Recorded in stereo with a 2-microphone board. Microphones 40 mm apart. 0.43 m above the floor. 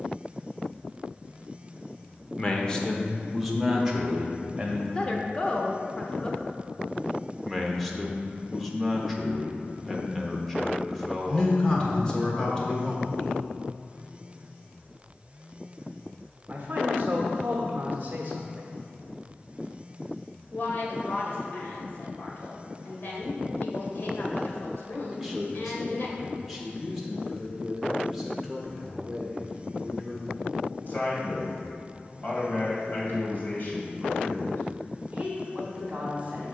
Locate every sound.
2.4 s a man speaking: 25° left (ahead or behind), 0.9 m; by 4.8 s 20° right (ahead or behind), 1.5 m
4.9 s a woman speaking: 20° left (ahead or behind), 0.8 m
7.5 s a man speaking: centre (ahead or behind), 0.8 m
11.2 s a man speaking: 15° left (ahead or behind), 1.1 m
16.5 s a man speaking: 35° right (ahead or behind), 1.0 m
20.5 s a woman speaking: 50° left (ahead or behind), 1.7 m
25.1 s a man speaking: 5° right (ahead or behind), 0.9 m
30.9 s a man speaking: 50° left (ahead or behind), 2.5 m
35.1 s a woman speaking: 25° right (ahead or behind), 2.5 m